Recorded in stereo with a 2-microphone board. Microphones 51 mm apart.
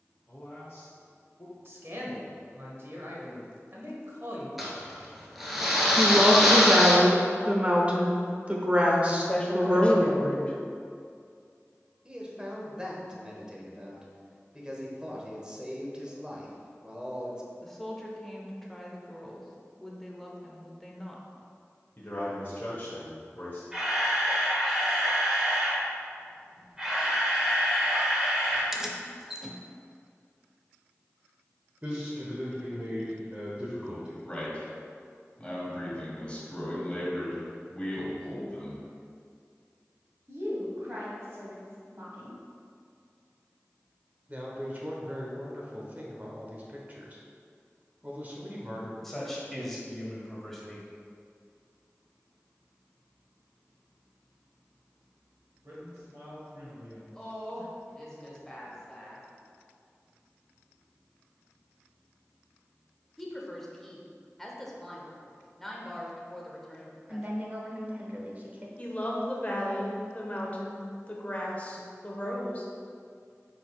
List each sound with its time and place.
0.3 s a man speaking: 25° left (ahead or behind), 1.2 m; by 1.6 s 55° left (ahead or behind), 2.0 m
1.6 s a man speaking: 55° right (ahead or behind), 1.3 m
4.6 s crumpling: centre (ahead or behind), 1.2 m
6.0 s a woman speaking: 25° right (ahead or behind), 0.8 m
9.1 s a woman speaking: 25° left (ahead or behind), 0.9 m
12.1 s a man speaking: 15° right (ahead or behind), 1.1 m
17.6 s a woman speaking: 5° left (ahead or behind), 0.8 m
22.0 s a man speaking: 35° left (ahead or behind), 1.1 m
23.7 s a camera shutter: 10° right (ahead or behind), 1.4 m
28.7 s keys jangling: 5° right (ahead or behind), 0.6 m
31.8 s a man speaking: 30° right (ahead or behind), 1.0 m
34.2 s a man speaking: 25° left (ahead or behind), 2 m
40.3 s a woman speaking: 55° right (ahead or behind), 2 m
44.3 s a man speaking: 30° right (ahead or behind), 1.0 m
49.0 s a man speaking: 5° left (ahead or behind), 1.5 m
55.6 s a man speaking: 55° right (ahead or behind), 1.6 m
57.1 s a woman speaking: 10° left (ahead or behind), 1.7 m
63.2 s a woman speaking: 5° left (ahead or behind), 1.0 m
67.1 s a woman speaking: 30° right (ahead or behind), 0.9 m
68.8 s a woman speaking: 30° left (ahead or behind), 1.0 m